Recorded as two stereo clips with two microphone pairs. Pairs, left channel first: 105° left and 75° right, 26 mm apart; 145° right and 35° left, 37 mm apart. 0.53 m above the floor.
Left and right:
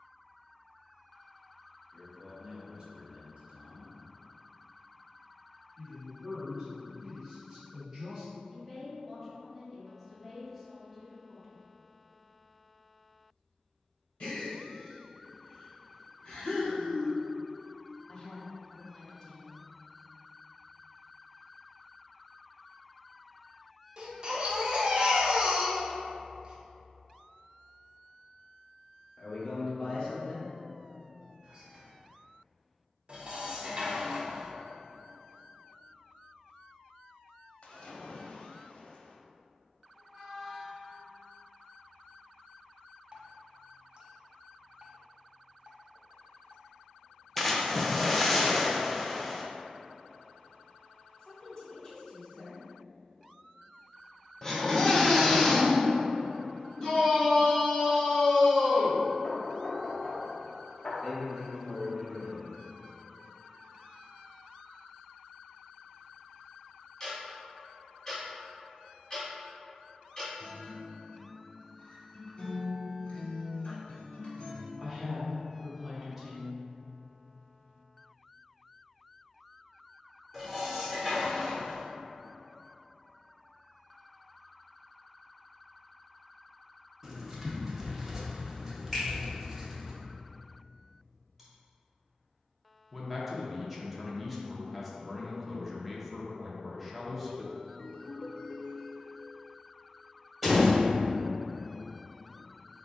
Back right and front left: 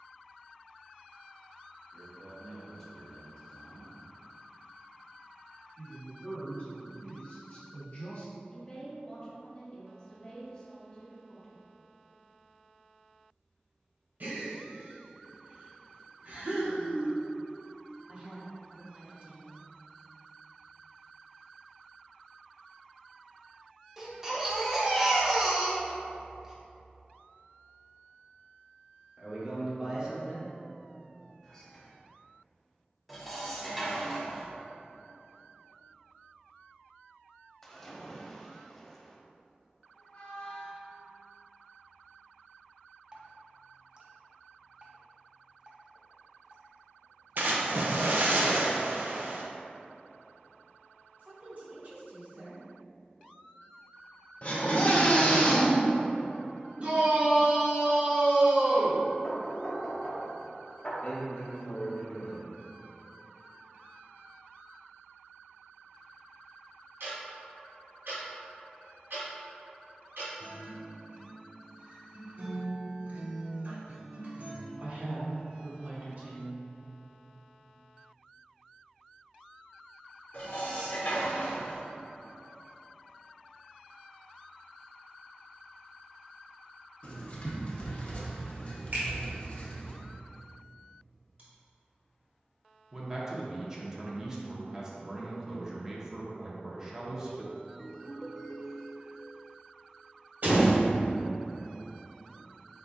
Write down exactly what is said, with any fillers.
The birds and beasts adjust. We made water for them. It was the latest alternative water. I have, replied D'Artagnan. Are we going to buy something? Something to interest you, sir. Dog! Big leap forward beginning. I have, replied D'Artagnan. Went back to the beach and turning eastward past the burning enclosure made for a point where a shallow spit...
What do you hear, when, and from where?
1.9 s a man speaking: straight ahead, 1.0 m; by 3.9 s 95° right, 1.6 m
5.8 s a man speaking: 135° right, 1.3 m
8.5 s a woman speaking: 165° right, 1.0 m
14.2 s a gasp: 60° left, 1.8 m
18.1 s a woman speaking: 65° left, 0.7 m
24.0 s a baby crying: 40° right, 0.6 m
29.2 s a man speaking: 90° left, 1.1 m
31.4 s whispering: 75° right, 1.0 m
33.1 s dishes clattering: 55° right, 0.7 m
37.6 s a splash: 135° left, 0.6 m
40.0 s a squeak: 155° right, 0.7 m
43.1 s dripping: 25° right, 0.6 m
47.4 s a splash: 20° left, 0.6 m
51.2 s a woman speaking: 45° left, 1.8 m
54.4 s a scream: 175° left, 1.2 m
56.8 s a shout: 50° left, 0.9 m
59.2 s knocking: 150° left, 0.6 m
61.0 s a man speaking: 140° right, 0.9 m
67.0 s ticking: 35° left, 1.8 m
70.4 s a guitar: 65° left, 1.1 m
74.8 s a woman speaking: 10° left, 1.7 m
80.3 s dishes clattering: 165° right, 1.1 m
87.0 s writing: 130° right, 0.8 m
88.9 s a finger snap: 15° left, 1.6 m
91.4 s chewing: 5° left, 1.5 m
92.9 s a man speaking: 5° left, 0.7 m
97.7 s a ringtone: 140° left, 0.6 m
100.4 s a door slam: 15° left, 2.0 m